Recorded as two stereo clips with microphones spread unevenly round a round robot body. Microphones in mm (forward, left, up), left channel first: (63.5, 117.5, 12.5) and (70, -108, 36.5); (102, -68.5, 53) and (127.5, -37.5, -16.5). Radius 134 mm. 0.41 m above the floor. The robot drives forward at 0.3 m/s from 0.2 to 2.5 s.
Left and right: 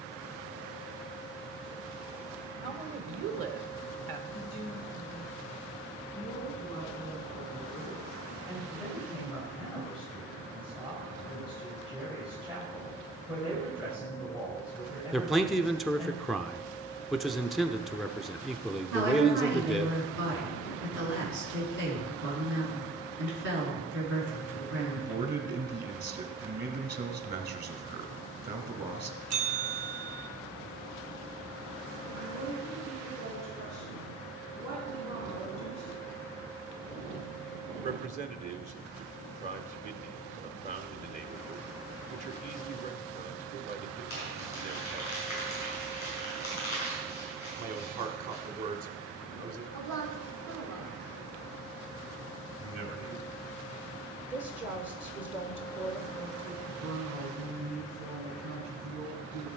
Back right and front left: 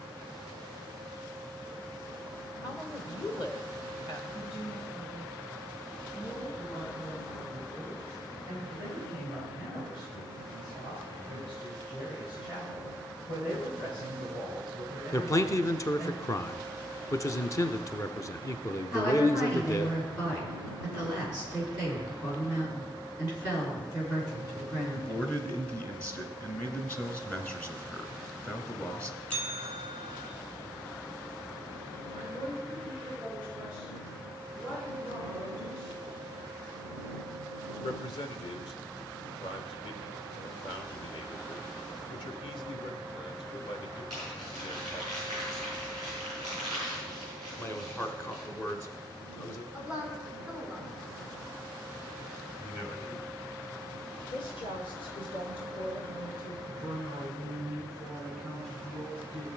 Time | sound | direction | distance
2.6 | a woman speaking | 85° right | 2.0 m
4.3 | a woman speaking | 165° left | 4.5 m
8.5 | a man speaking | 175° right | 2.5 m
15.1 | a man speaking | 15° left | 0.8 m
18.9 | a woman speaking | 135° right | 4.5 m
24.9 | a man speaking | 40° right | 2.5 m
29.3 | a bell | 70° right | 3.5 m
32.1 | a woman speaking | 165° right | 4 m
37.8 | a man speaking | 125° right | 1.0 m
44.1 | crumpling | 150° left | 5 m
47.6 | a man speaking | 40° right | 1.8 m
49.7 | a woman speaking | 90° right | 3 m
52.6 | a man speaking | 105° right | 2.5 m
54.3 | a woman speaking | 175° right | 1.0 m
56.7 | a man speaking | 95° right | 3.5 m